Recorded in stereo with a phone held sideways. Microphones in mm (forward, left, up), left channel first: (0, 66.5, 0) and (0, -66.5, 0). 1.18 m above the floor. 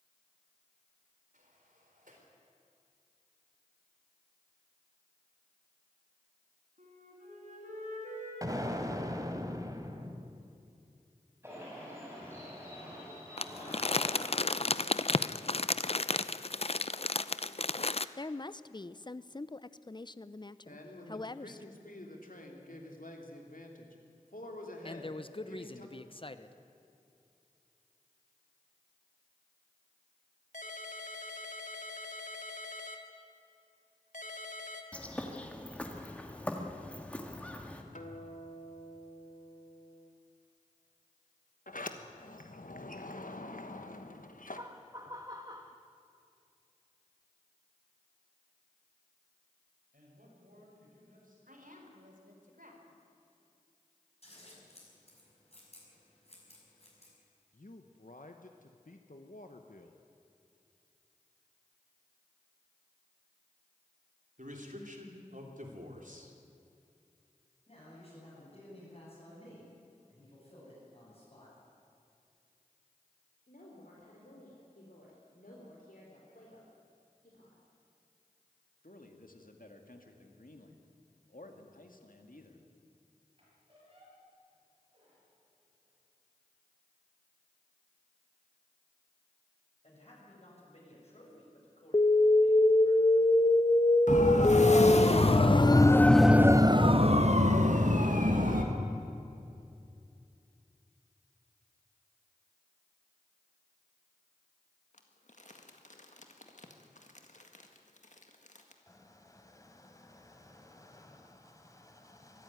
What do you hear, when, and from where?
1.3 s a sliding door: 70° right (ahead or behind), 4 m
6.8 s a flute: 65° right (ahead or behind), 5.5 m
8.4 s an explosion: 25° right (ahead or behind), 1.8 m
11.4 s a bird: 20° right (ahead or behind), 7 m
13.4 s crumpling: 45° left (ahead or behind), 0.5 m
18.2 s a woman speaking: 30° left (ahead or behind), 0.6 m
20.6 s a man speaking: 80° left, 3 m
24.9 s a man speaking: 40° left (ahead or behind), 1.0 m
30.5 s a ringtone: 65° left (ahead or behind), 1.8 m
34.9 s a bird: 10° left (ahead or behind), 1.8 m
37.9 s a guitar: 65° left (ahead or behind), 2.0 m
41.7 s a sliding door: 75° left (ahead or behind), 1.3 m
44.6 s laughter: 25° right (ahead or behind), 1.3 m
49.9 s a man speaking: 80° right, 7.5 m
51.5 s a woman speaking: 80° right, 4.5 m
54.2 s scissors: 50° left (ahead or behind), 6 m
57.5 s a man speaking: 70° left (ahead or behind), 1.1 m
64.4 s a man speaking: 70° right (ahead or behind), 3 m
67.7 s a man speaking: 50° left (ahead or behind), 9 m
73.5 s a woman speaking: 80° left, 3.5 m
78.8 s a man speaking: 80° left, 2.5 m
83.4 s a squeak: 40° right (ahead or behind), 7.5 m
89.8 s a man speaking: 50° left (ahead or behind), 7.5 m
91.9 s an alarm: 35° left (ahead or behind), 1.0 m
94.1 s a siren: 60° left (ahead or behind), 2.5 m; by 98.6 s 70° right (ahead or behind), 2.5 m
104.9 s crumpling: 60° left (ahead or behind), 1.9 m
108.9 s a squeak: 25° left (ahead or behind), 1.6 m